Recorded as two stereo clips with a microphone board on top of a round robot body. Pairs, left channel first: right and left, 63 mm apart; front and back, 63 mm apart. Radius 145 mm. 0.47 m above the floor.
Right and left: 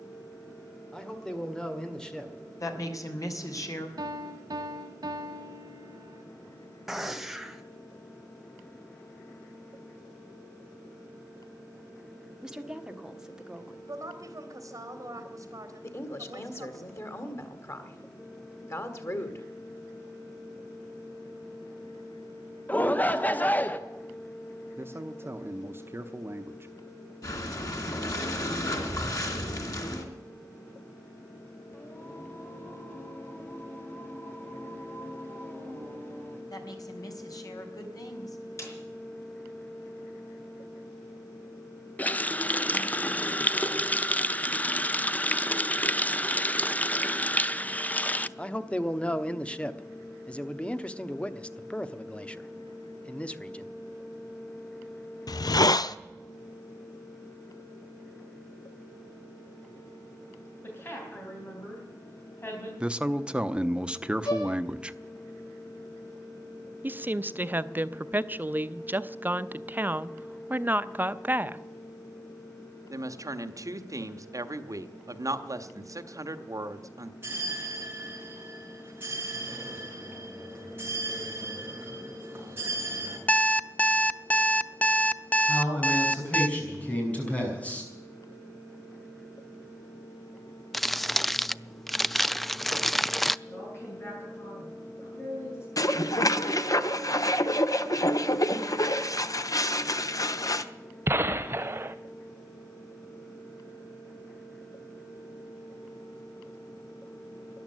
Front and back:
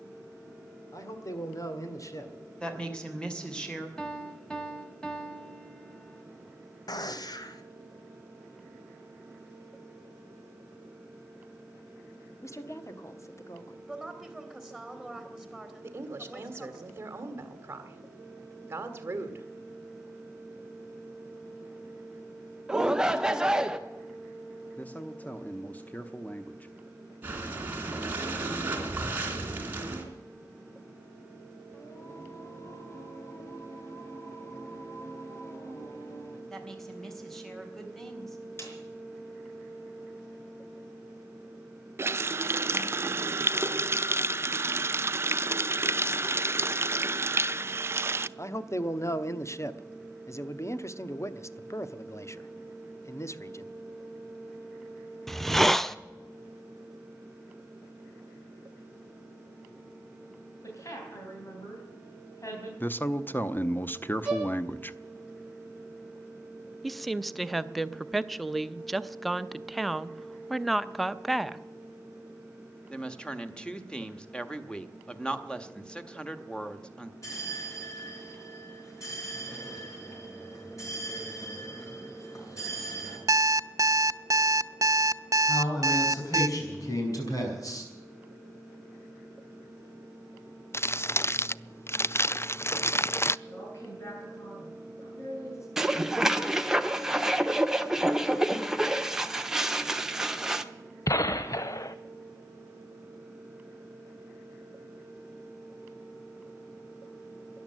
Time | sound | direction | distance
0.9 | a man speaking | 15° right | 2.5 m
2.6 | a woman speaking | 75° right | 3 m
4.0 | a piano | 80° left | 0.8 m
6.9 | a gunshot | 5° left | 1.0 m
12.4 | a woman speaking | 10° left | 1.9 m
13.9 | a woman speaking | 80° left | 2.5 m
15.8 | a woman speaking | 130° right | 2.5 m
22.7 | a shout | 115° right | 1.1 m
24.8 | a man speaking | 55° left | 1.0 m
27.2 | breathing | 120° right | 3 m
31.7 | singing | 35° right | 3 m
36.5 | a woman speaking | 85° right | 3.5 m
38.6 | a snare drum | 50° right | 4.5 m
42.0 | a running tap | 150° right | 0.7 m
48.4 | a man speaking | 20° right | 1.1 m
55.3 | a hiss | 85° right | 0.5 m
60.6 | a woman speaking | 35° right | 3.5 m
62.8 | a man speaking | 25° left | 1.0 m
64.2 | a violin | 100° right | 5.5 m
66.8 | a woman speaking | 85° left | 0.9 m
72.9 | a woman speaking | 75° left | 1.4 m
77.2 | a bell | 35° left | 6 m
83.3 | an alarm clock | 155° right | 0.7 m
85.5 | a man speaking | 20° right | 6 m
90.7 | crumpling | 5° right | 0.5 m
93.5 | a woman speaking | 45° right | 7.5 m
95.8 | dishes clattering | 100° right | 1.1 m
101.1 | a gunshot | 35° left | 0.6 m